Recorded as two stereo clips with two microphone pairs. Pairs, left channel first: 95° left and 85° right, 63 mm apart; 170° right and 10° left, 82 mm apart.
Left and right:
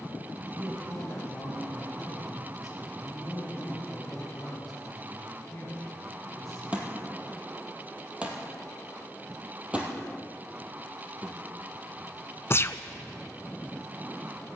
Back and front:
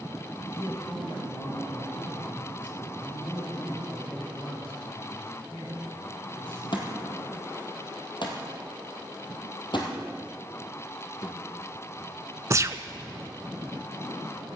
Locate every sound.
0.6 s a man speaking: 155° right, 3 m; by 6.6 s straight behind, 9 m
6.7 s a thud: 155° right, 2.5 m
12.5 s a gunshot: 55° left, 0.6 m